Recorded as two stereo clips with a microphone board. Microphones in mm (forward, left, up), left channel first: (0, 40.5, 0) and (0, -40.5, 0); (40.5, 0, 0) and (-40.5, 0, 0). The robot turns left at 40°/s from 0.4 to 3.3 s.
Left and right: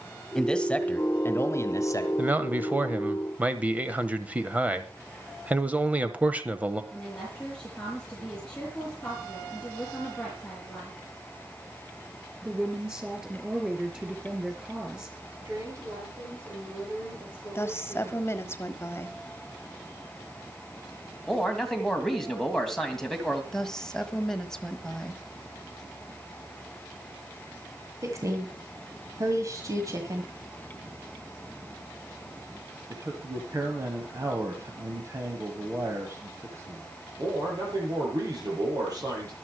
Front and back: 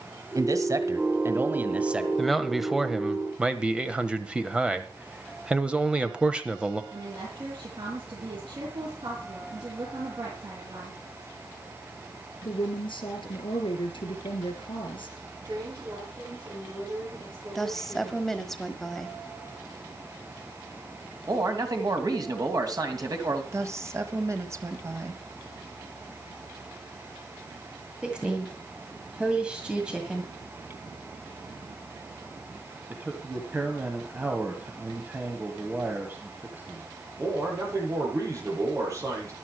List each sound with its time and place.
0.3 s a man speaking: 170° left, 1.4 m; by 2.1 s 100° left, 1.4 m
2.2 s a man speaking: 80° right, 0.9 m; by 6.8 s 125° right, 0.9 m
6.9 s a woman speaking: 175° left, 5.5 m
12.4 s a woman speaking: 10° right, 4 m
15.4 s a woman speaking: 140° right, 9 m
17.6 s a woman speaking: 80° left, 1.2 m
21.3 s a man speaking: 175° left, 2 m
23.5 s a woman speaking: 170° left, 1.4 m
28.0 s a woman speaking: 110° right, 1.9 m
32.9 s a man speaking: 125° right, 1.8 m
37.2 s a man speaking: 130° right, 8 m